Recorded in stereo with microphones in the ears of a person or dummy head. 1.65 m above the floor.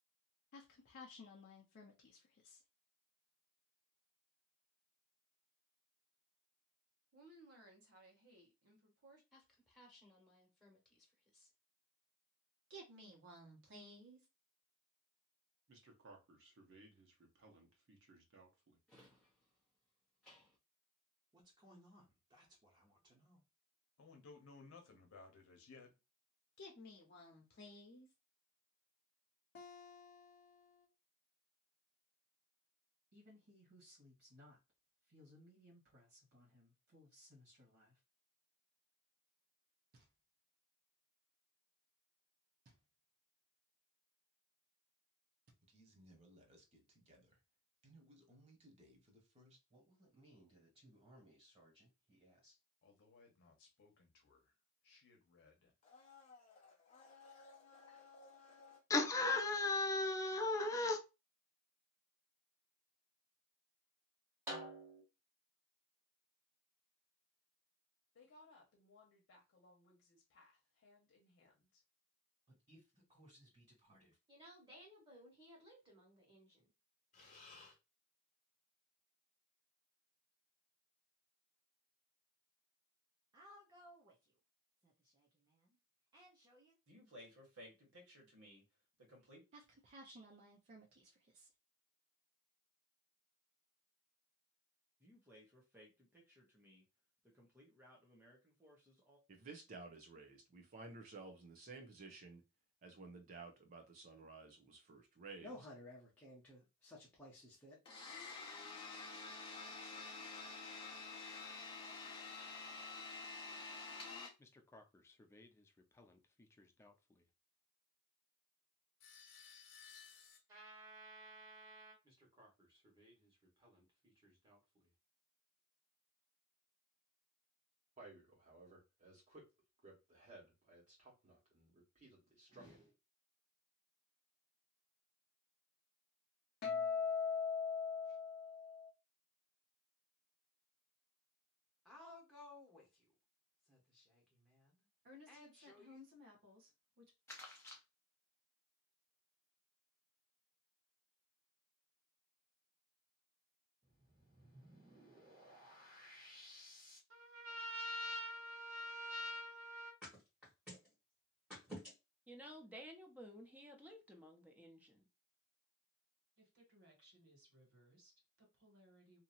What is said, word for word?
Have compassion on my infirmities for his sake. Woman learns how to hate in proportion. Have compassion on my infirmities for his sake. Give me one, please. Mister Crocker surveyed his repellent features doubtfully. What's going on? That's what I want to know. Owen don't know nothing about it as yet. Give me one, please. Even he who sleeps not feels a medium press upon him full of sinister life. He's never let us get together, and it was only today for the first... What will it mean to the two armies, Sergeant? He asked. Although I had not spoken to her, she had read... They got up and wandered back along Wiggs's path, hand in hand. But if the courses be departed... You know, Daniel Boone, he had lived among the Injun. I'll go with you, said the Shaggy Man, and show you... Few plays were faked to picture to me the complete... Have compassion on my infirmities for his sake. Few plays were faked to picture to me the complete rout of American forces all... If this doubt is raised, we find ourselves in the same position as when the doubt about the sunrise was first raised. No hunter ever came to such a place as this. Mister Crocker surveyed his repellent features doubtfully. Mister Crocker surveyed his repellent features doubtfully. Figo, however, as quickly gripped the head by its topknot and repeatedly struck it. I'll go with you, said the Shaggy Man. Ernest had sent home some apples, which... You know, Daniel Boone, he had lived among the Injun. If the direction is reversed, the polarity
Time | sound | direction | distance
0.5 | a woman speaking | 50° left (ahead or behind) | 0.6 m
7.1 | a woman speaking | 60° right (ahead or behind) | 1.1 m
9.3 | a woman speaking | centre (ahead or behind) | 1.1 m
12.7 | a woman speaking | 75° right (ahead or behind) | 1.3 m
15.7 | a man speaking | 75° right (ahead or behind) | 1.1 m
18.9 | a drawer | 5° left (ahead or behind) | 1.0 m
21.3 | a man speaking | 30° right (ahead or behind) | 0.9 m
24.0 | a man speaking | 75° left (ahead or behind) | 0.9 m
26.6 | a woman speaking | 55° left (ahead or behind) | 1.0 m
29.6 | a guitar | 35° left (ahead or behind) | 0.7 m
33.1 | a man speaking | 60° right (ahead or behind) | 1.6 m
39.9 | knocking | 60° right (ahead or behind) | 0.8 m
45.6 | a man speaking | 40° right (ahead or behind) | 1.2 m
49.7 | a man speaking | 25° right (ahead or behind) | 1.7 m
52.8 | a man speaking | 60° left (ahead or behind) | 1.0 m
55.8 | a blender | 35° left (ahead or behind) | 0.7 m
58.9 | a scream | 15° left (ahead or behind) | 0.7 m
64.5 | a snare drum | 20° right (ahead or behind) | 1.3 m
68.2 | a woman speaking | 60° left (ahead or behind) | 1.1 m
72.5 | a man speaking | 25° right (ahead or behind) | 1.8 m
74.3 | a woman speaking | 25° right (ahead or behind) | 1.5 m
77.1 | breathing | 45° left (ahead or behind) | 1.1 m
83.3 | a woman speaking | 20° right (ahead or behind) | 0.5 m
86.9 | a man speaking | 75° right (ahead or behind) | 1.5 m
89.5 | a woman speaking | 45° right (ahead or behind) | 0.6 m
95.0 | a man speaking | 10° right (ahead or behind) | 0.7 m
99.3 | a man speaking | 40° right (ahead or behind) | 0.6 m
105.4 | a man speaking | 10° left (ahead or behind) | 0.8 m
107.8 | a blender | 30° left (ahead or behind) | 0.8 m
114.4 | a man speaking | 10° left (ahead or behind) | 0.6 m
119.0 | sawing | 60° left (ahead or behind) | 0.7 m
120.5 | a trumpet | 20° right (ahead or behind) | 1.4 m
122.0 | a man speaking | 25° right (ahead or behind) | 1.4 m
128.0 | a man speaking | 35° right (ahead or behind) | 1.4 m
132.5 | a whoosh | 25° right (ahead or behind) | 1.8 m
136.6 | a guitar | 55° left (ahead or behind) | 0.7 m
141.8 | a woman speaking | centre (ahead or behind) | 1.0 m
145.1 | a woman speaking | 55° right (ahead or behind) | 1.0 m
147.3 | crumpling | 10° left (ahead or behind) | 0.7 m
153.8 | a whoosh | 20° right (ahead or behind) | 1.3 m
157.1 | a trumpet | 80° right | 1.3 m
160.0 | a thud | 5° right (ahead or behind) | 1.6 m
162.3 | a woman speaking | 15° right (ahead or behind) | 0.7 m
166.4 | a woman speaking | 75° right (ahead or behind) | 1.7 m